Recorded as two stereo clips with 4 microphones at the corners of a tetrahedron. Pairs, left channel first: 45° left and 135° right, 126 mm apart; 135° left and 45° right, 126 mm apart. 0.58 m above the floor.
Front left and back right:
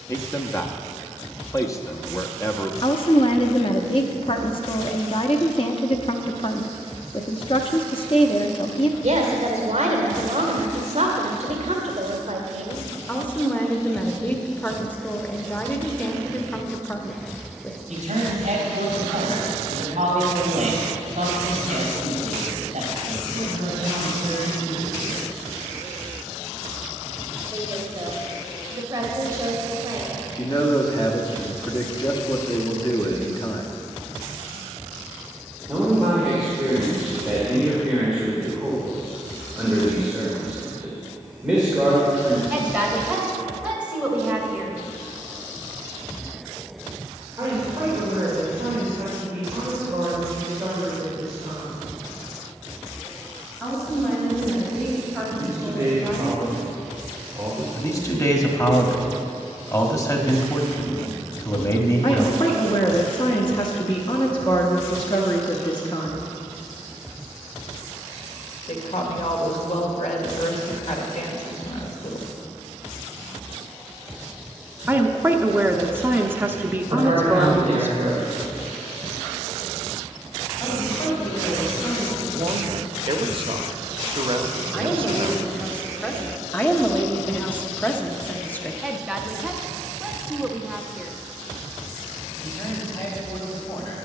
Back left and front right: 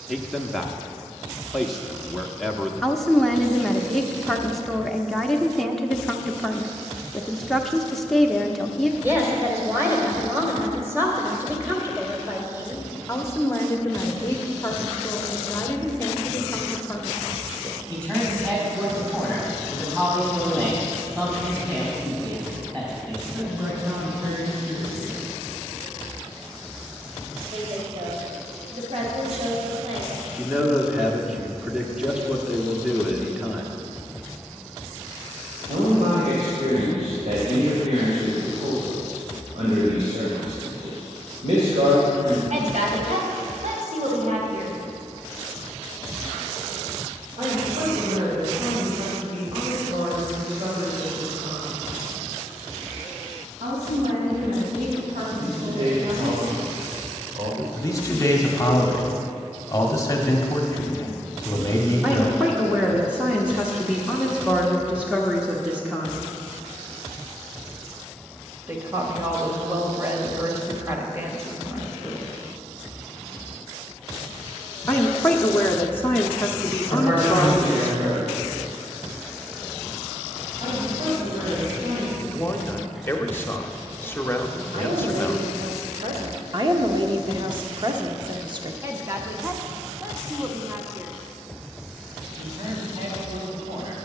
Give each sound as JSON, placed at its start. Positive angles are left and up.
{"t": 0.1, "sound": "a man speaking", "azimuth_deg": 50, "distance_m": 0.6}
{"t": 2.8, "sound": "a woman speaking", "azimuth_deg": 50, "distance_m": 0.8}
{"t": 9.0, "sound": "a woman speaking", "azimuth_deg": -115, "distance_m": 2.0}
{"t": 13.1, "sound": "a woman speaking", "azimuth_deg": 105, "distance_m": 1.0}
{"t": 17.9, "sound": "a man speaking", "azimuth_deg": -115, "distance_m": 4.0}
{"t": 23.3, "sound": "a woman speaking", "azimuth_deg": -105, "distance_m": 4.0}
{"t": 27.5, "sound": "a woman speaking", "azimuth_deg": -70, "distance_m": 2.5}
{"t": 30.3, "sound": "a man speaking", "azimuth_deg": 35, "distance_m": 1.2}
{"t": 35.7, "sound": "a man speaking", "azimuth_deg": -50, "distance_m": 2.5}
{"t": 42.5, "sound": "a woman speaking", "azimuth_deg": -55, "distance_m": 2.5}
{"t": 47.4, "sound": "a woman speaking", "azimuth_deg": -70, "distance_m": 3.0}
{"t": 53.6, "sound": "a woman speaking", "azimuth_deg": -45, "distance_m": 4.0}
{"t": 55.3, "sound": "a man speaking", "azimuth_deg": -75, "distance_m": 1.5}
{"t": 57.8, "sound": "a man speaking", "azimuth_deg": 95, "distance_m": 1.3}
{"t": 62.0, "sound": "a woman speaking", "azimuth_deg": 30, "distance_m": 1.1}
{"t": 68.7, "sound": "a woman speaking", "azimuth_deg": 20, "distance_m": 1.9}
{"t": 74.9, "sound": "a woman speaking", "azimuth_deg": 175, "distance_m": 0.6}
{"t": 76.9, "sound": "a man speaking", "azimuth_deg": -105, "distance_m": 2.5}
{"t": 80.6, "sound": "a woman speaking", "azimuth_deg": -5, "distance_m": 4.0}
{"t": 82.2, "sound": "a man speaking", "azimuth_deg": -160, "distance_m": 0.8}
{"t": 84.7, "sound": "a woman speaking", "azimuth_deg": -35, "distance_m": 1.3}
{"t": 86.5, "sound": "a woman speaking", "azimuth_deg": -25, "distance_m": 0.8}
{"t": 88.8, "sound": "a woman speaking", "azimuth_deg": -55, "distance_m": 0.8}
{"t": 92.4, "sound": "a man speaking", "azimuth_deg": -10, "distance_m": 3.5}